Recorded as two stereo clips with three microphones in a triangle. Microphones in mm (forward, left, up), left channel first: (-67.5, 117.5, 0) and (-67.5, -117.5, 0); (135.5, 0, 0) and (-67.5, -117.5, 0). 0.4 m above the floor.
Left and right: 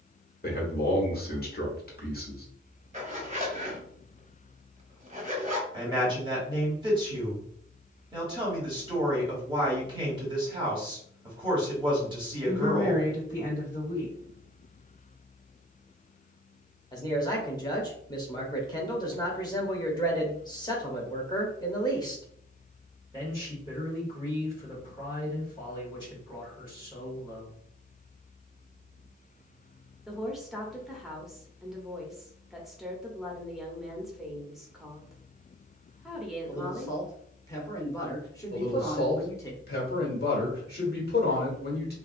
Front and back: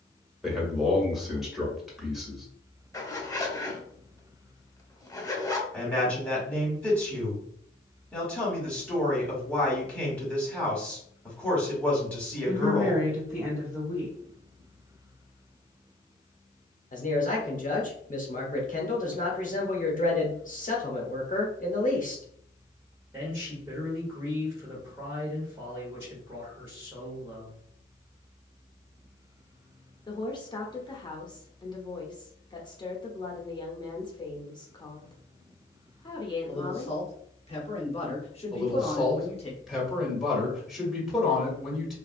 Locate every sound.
0.4 s a man speaking: 125° left, 1.1 m
2.9 s a zipper: 45° right, 0.8 m
5.7 s a man speaking: 50° right, 1.2 m
12.4 s a woman speaking: 135° left, 1.2 m
16.9 s a man speaking: 30° left, 0.9 m
23.1 s a man speaking: 140° left, 1.1 m
30.1 s a woman speaking: 5° right, 0.8 m
36.5 s a man speaking: 35° left, 0.9 m
38.5 s a man speaking: 120° left, 1.3 m